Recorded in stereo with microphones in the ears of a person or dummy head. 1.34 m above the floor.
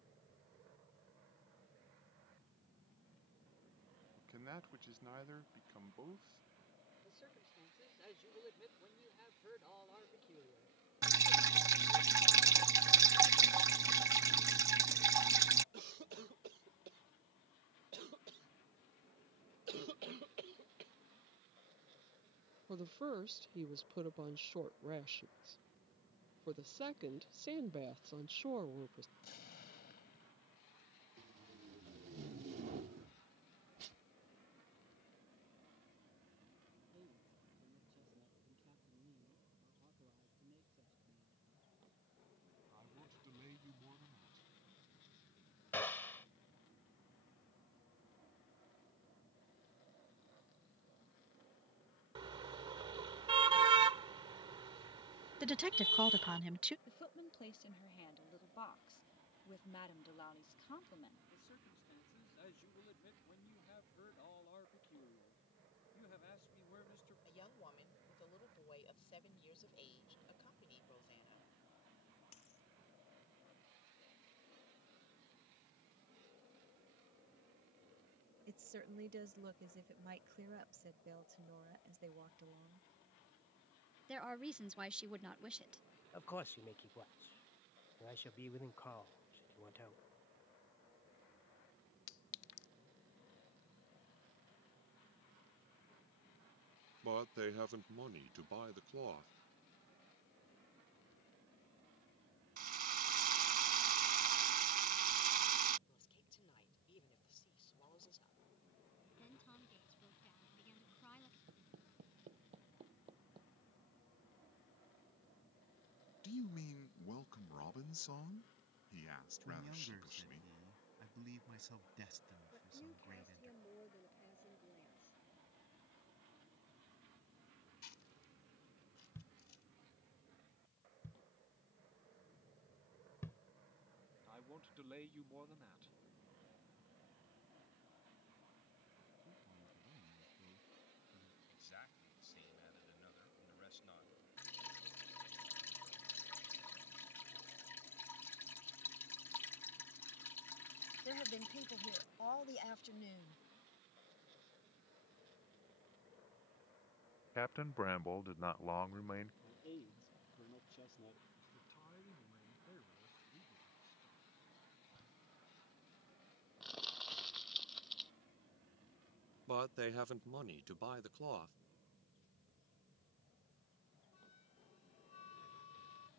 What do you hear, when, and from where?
4.2 s a man speaking: 25° right (ahead or behind)
7.0 s a man speaking: centre (ahead or behind)
11.0 s dripping: 20° right (ahead or behind)
15.7 s a cough: 55° right (ahead or behind)
22.7 s a woman speaking: 25° right (ahead or behind)
29.2 s an explosion: 55° left (ahead or behind)
31.2 s tape being pulled: 40° right (ahead or behind)
36.7 s a man speaking: 35° right (ahead or behind)
42.7 s a man speaking: 20° right (ahead or behind)
45.7 s a gunshot: 15° left (ahead or behind)
52.1 s a car horn: 30° right (ahead or behind)
55.4 s a woman speaking: 5° right (ahead or behind)
56.9 s a woman speaking: 30° left (ahead or behind)
61.3 s a man speaking: 50° left (ahead or behind)
67.2 s a woman speaking: 35° left (ahead or behind)
72.3 s a dropped coin: 35° left (ahead or behind)
78.5 s a woman speaking: 55° right (ahead or behind)
84.1 s a woman speaking: centre (ahead or behind)
86.1 s a man speaking: 10° left (ahead or behind)
92.1 s a clink: 75° left (ahead or behind)
97.0 s a man speaking: 75° right (ahead or behind)
102.6 s a drill: 50° right (ahead or behind)
105.9 s a man speaking: 30° left (ahead or behind)
109.2 s a woman speaking: 10° left (ahead or behind)
111.5 s footsteps: 50° right (ahead or behind); by 113.5 s 30° right (ahead or behind)
116.2 s a man speaking: 75° left (ahead or behind)
119.5 s a man speaking: 70° right (ahead or behind)
122.5 s a woman speaking: 15° left (ahead or behind)
127.8 s chewing: 60° left (ahead or behind)
129.2 s a thud: 10° left (ahead or behind)
134.2 s a man speaking: 10° right (ahead or behind)
139.2 s a man speaking: 45° right (ahead or behind)
141.5 s a man speaking: 70° left (ahead or behind)
144.4 s dripping: 15° left (ahead or behind)
151.1 s a woman speaking: 65° left (ahead or behind)
157.3 s a man speaking: 15° left (ahead or behind)
159.4 s a man speaking: 35° left (ahead or behind)
161.4 s a man speaking: 15° left (ahead or behind)
164.9 s crumpling: 5° left (ahead or behind)
169.5 s a man speaking: 85° right
174.1 s a flute: 35° left (ahead or behind)